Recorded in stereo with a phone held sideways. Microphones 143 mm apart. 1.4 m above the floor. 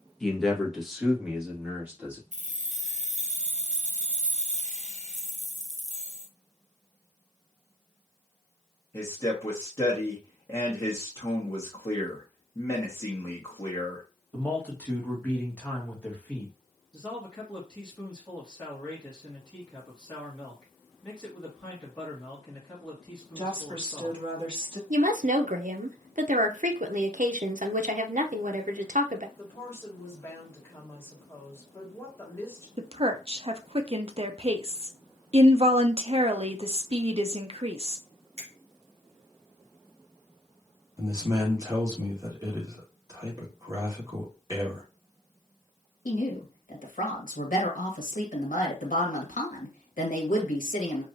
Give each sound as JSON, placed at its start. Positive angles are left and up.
{"t": 0.2, "sound": "a man speaking", "side_deg": 5, "distance_m": 1.4}
{"t": 2.3, "sound": "keys jangling", "side_deg": -55, "distance_m": 0.8}
{"t": 8.9, "sound": "a man speaking", "side_deg": 15, "distance_m": 1.4}
{"t": 14.3, "sound": "a man speaking", "side_deg": 10, "distance_m": 1.7}
{"t": 16.9, "sound": "a man speaking", "side_deg": 5, "distance_m": 1.7}
{"t": 23.4, "sound": "a woman speaking", "side_deg": -40, "distance_m": 2.5}
{"t": 24.9, "sound": "a woman speaking", "side_deg": -65, "distance_m": 0.7}
{"t": 29.4, "sound": "a woman speaking", "side_deg": 15, "distance_m": 1.9}
{"t": 32.8, "sound": "a woman speaking", "side_deg": -45, "distance_m": 0.6}
{"t": 38.4, "sound": "a finger snap", "side_deg": -45, "distance_m": 2.0}
{"t": 41.0, "sound": "a man speaking", "side_deg": -25, "distance_m": 1.8}
{"t": 46.0, "sound": "a woman speaking", "side_deg": 65, "distance_m": 1.5}